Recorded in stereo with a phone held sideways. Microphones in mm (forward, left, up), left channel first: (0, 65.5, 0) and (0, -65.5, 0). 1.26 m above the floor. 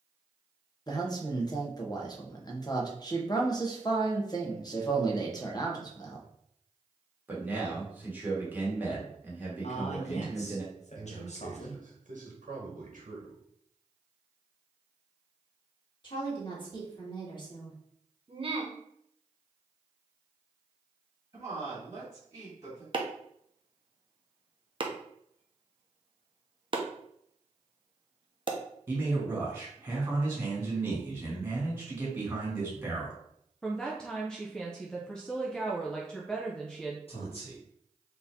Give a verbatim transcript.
The huntsmen thank the wise woman and thought, "She promises fine things, if only they turn out as well." In most cases, this is probably true. Come on, let's eat the th- He made a rush, half on his hands and knees, and managed to get behind this barrel. From that time, she fancied that Priscilla Gower liked her better than she had. So let's see.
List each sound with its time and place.
0.9 s a man speaking: 30° left (ahead or behind), 1.0 m
7.3 s a man speaking: 15° right (ahead or behind), 1.7 m
9.6 s a man speaking: 60° left (ahead or behind), 1.0 m
10.9 s a man speaking: 70° right (ahead or behind), 1.1 m
16.0 s a woman speaking: 35° left (ahead or behind), 2.0 m
18.3 s a woman speaking: 45° right (ahead or behind), 1.1 m
21.3 s a woman speaking: 25° right (ahead or behind), 1.9 m
22.9 s chopping: 40° right (ahead or behind), 0.7 m
28.9 s a man speaking: 15° right (ahead or behind), 2 m
33.6 s a woman speaking: 5° left (ahead or behind), 0.6 m
37.1 s a man speaking: 50° left (ahead or behind), 2 m